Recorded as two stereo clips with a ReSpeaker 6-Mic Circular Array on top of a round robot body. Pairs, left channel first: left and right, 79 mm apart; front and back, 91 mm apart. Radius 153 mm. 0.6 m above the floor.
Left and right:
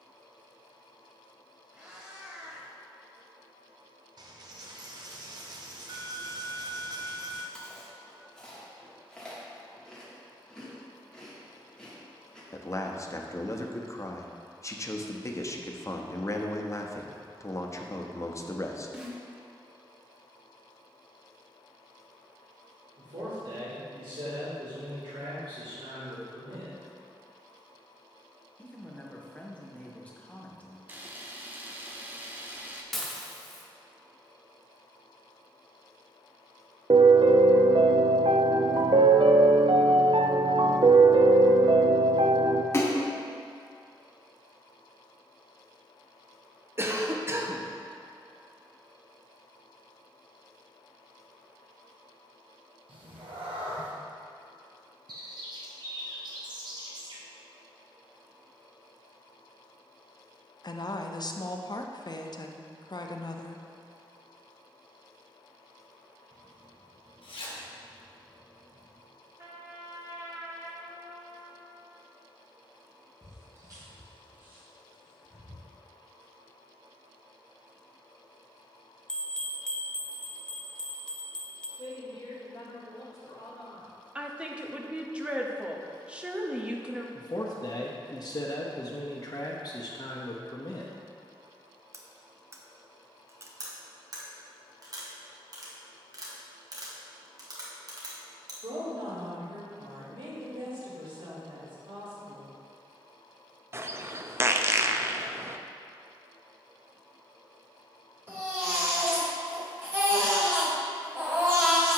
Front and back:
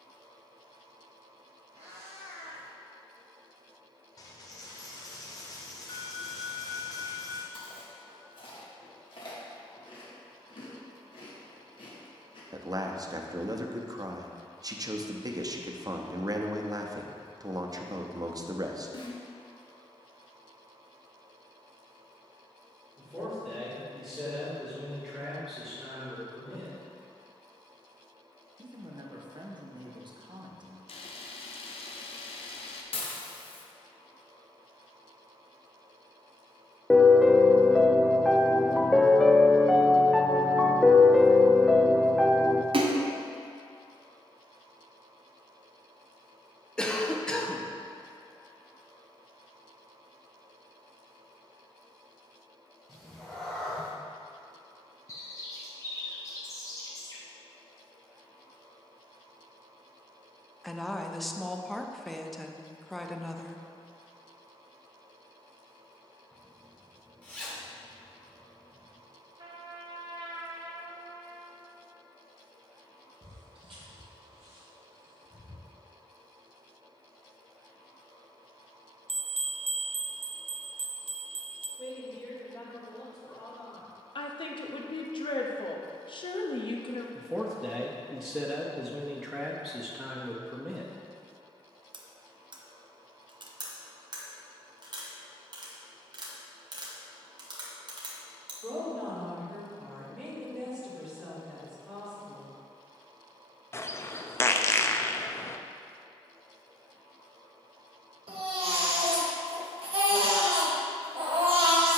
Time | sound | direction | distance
1.7 | a cat meowing | 165° right | 2.5 m
4.2 | a dropped coin | 55° right | 0.5 m
7.5 | chewing | 10° left | 2.5 m
12.5 | a man speaking | 135° left | 0.9 m
18.9 | a snare drum | 10° right | 1.7 m
23.0 | a man speaking | 95° right | 3 m
28.6 | a man speaking | 160° left | 1.7 m
30.9 | a camera shutter | 20° right | 0.8 m
32.9 | dishes clattering | straight ahead | 1.4 m
36.9 | a piano | 85° right | 0.6 m
42.7 | a splash | 150° left | 0.8 m
46.8 | a cough | 75° right | 1.2 m
52.9 | a cat meowing | 85° right | 1.5 m
55.1 | a bird | 60° right | 0.8 m
60.6 | a woman speaking | 90° left | 0.9 m
66.3 | a zipper | 75° left | 1.6 m
69.4 | a trumpet | 145° right | 2 m
73.2 | footsteps | 165° left | 0.8 m
79.1 | a bell | 170° left | 0.8 m
81.8 | a woman speaking | 45° left | 3 m
84.2 | a woman speaking | 15° right | 1.2 m
87.2 | a man speaking | 95° left | 1.0 m
91.9 | cutlery clinking | 145° right | 0.9 m
93.6 | cutlery clinking | 135° right | 1.4 m
98.6 | a woman speaking | 100° right | 3 m
103.7 | a bird | 50° right | 0.7 m
108.3 | a baby crying | 155° right | 2.0 m